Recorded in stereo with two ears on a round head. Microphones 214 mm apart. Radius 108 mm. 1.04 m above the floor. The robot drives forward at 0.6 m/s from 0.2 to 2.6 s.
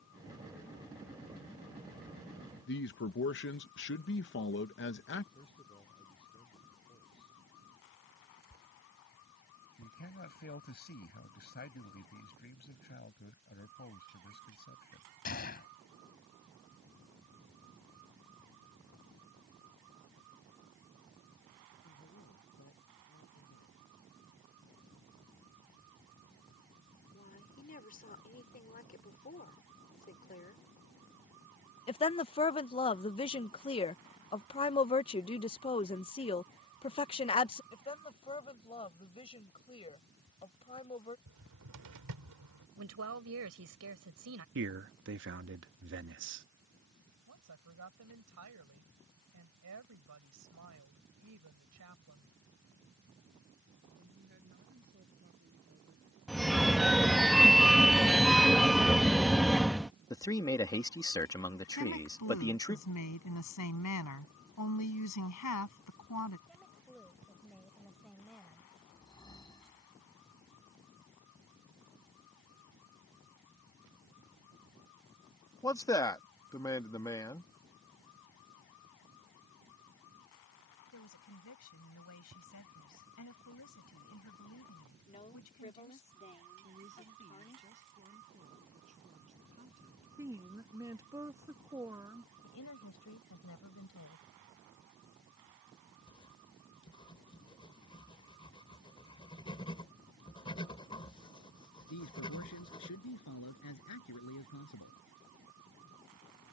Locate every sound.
2.7 s a man speaking: 50° left (ahead or behind)
5.3 s a man speaking: 25° left (ahead or behind)
8.4 s tearing paper: 40° right (ahead or behind)
9.8 s a man speaking: 45° left (ahead or behind)
15.2 s a gunshot: 35° left (ahead or behind)
21.8 s a man speaking: 50° left (ahead or behind)
27.1 s a woman speaking: 40° left (ahead or behind)
31.9 s a woman speaking: 25° left (ahead or behind)
37.7 s a woman speaking: 25° left (ahead or behind)
41.3 s a cupboard door: 80° right
42.8 s a man speaking: 60° right (ahead or behind)
44.5 s a man speaking: 50° right (ahead or behind)
47.3 s a woman speaking: 85° right
54.0 s a woman speaking: 45° right (ahead or behind)
56.3 s a phone ringing: centre (ahead or behind)
60.1 s a man speaking: 15° left (ahead or behind)
61.8 s a woman speaking: 90° left
66.5 s a woman speaking: centre (ahead or behind)
68.9 s a whoosh: 15° left (ahead or behind)
75.6 s a man speaking: 15° left (ahead or behind)
80.9 s a woman speaking: 70° left (ahead or behind)
85.1 s a woman speaking: 30° left (ahead or behind)
86.6 s a woman speaking: 30° right (ahead or behind)
90.2 s a woman speaking: 10° right (ahead or behind)
92.4 s a woman speaking: 65° left (ahead or behind)
96.1 s writing: 20° left (ahead or behind)
101.9 s a man speaking: 80° left